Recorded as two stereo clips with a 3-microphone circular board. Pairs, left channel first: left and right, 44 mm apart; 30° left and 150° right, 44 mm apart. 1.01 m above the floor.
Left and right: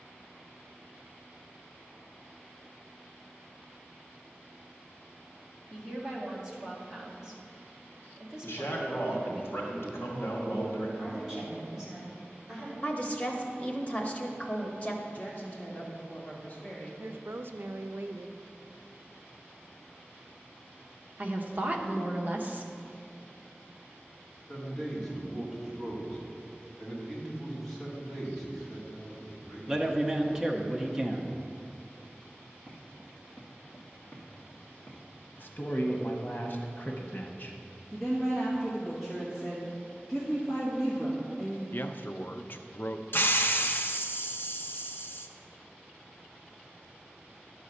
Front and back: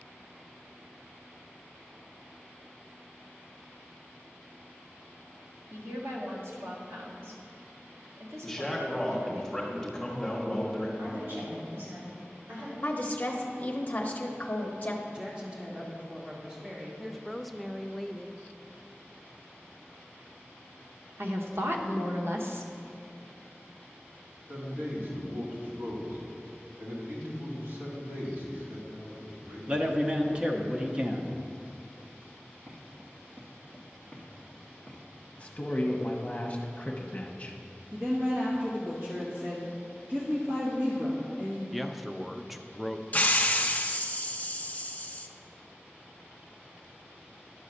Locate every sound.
5.7 s a woman speaking: 170° right, 1.8 m
8.4 s a man speaking: 120° left, 2 m
11.0 s a woman speaking: 170° right, 3.5 m
12.8 s a woman speaking: 50° left, 0.8 m
15.0 s a woman speaking: 140° left, 1.9 m
17.0 s a woman speaking: 60° right, 0.5 m
21.2 s a woman speaking: 135° right, 1.0 m
24.5 s a man speaking: straight behind, 2.5 m
29.7 s a man speaking: 150° right, 0.7 m
32.7 s footsteps: straight behind, 2.5 m; by 35.0 s 150° left, 3 m
35.4 s a man speaking: 80° left, 1.0 m
37.9 s a woman speaking: straight behind, 1.5 m
41.7 s a man speaking: 125° left, 0.5 m
43.1 s a hiss: 75° left, 0.6 m